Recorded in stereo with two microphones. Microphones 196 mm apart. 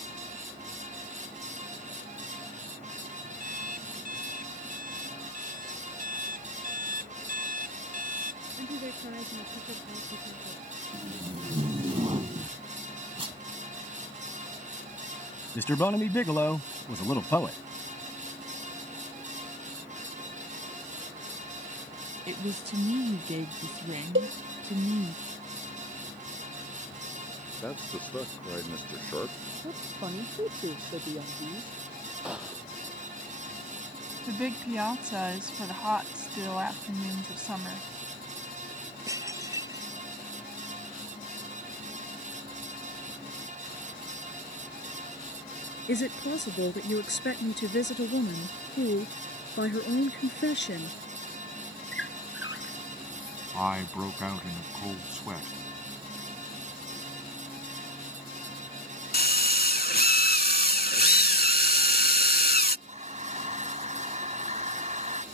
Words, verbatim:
Maybe they're trying to pick it out because Mister Bonamy Bigelow was a little poet. It was to me you gave this ring, to me. That's the stuff, cried Mister Sharp. What funny creatures, said the young bees. The big piazza is for the hot, still afternoons of summer. Is it possible that you expect me to visit a woman who, by her own confession... I broke out in a cold sweat.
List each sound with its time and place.
3.4 s an alarm clock: 45° right (ahead or behind)
8.6 s a woman speaking: 50° right (ahead or behind)
10.9 s tape being pulled: 30° right (ahead or behind)
15.6 s a man speaking: 10° left (ahead or behind)
22.3 s a woman speaking: 35° right (ahead or behind)
24.1 s a cowbell: 80° right
27.6 s a man speaking: 5° left (ahead or behind)
29.6 s a woman speaking: 25° right (ahead or behind)
32.2 s a gunshot: 5° right (ahead or behind)
34.3 s a woman speaking: 5° right (ahead or behind)
39.1 s dishes clattering: 15° right (ahead or behind)
45.9 s a woman speaking: 65° left (ahead or behind)
51.9 s a squeak: 90° left
53.5 s a man speaking: 5° right (ahead or behind)
59.1 s a drill: 55° left (ahead or behind)
62.9 s breathing: 35° right (ahead or behind)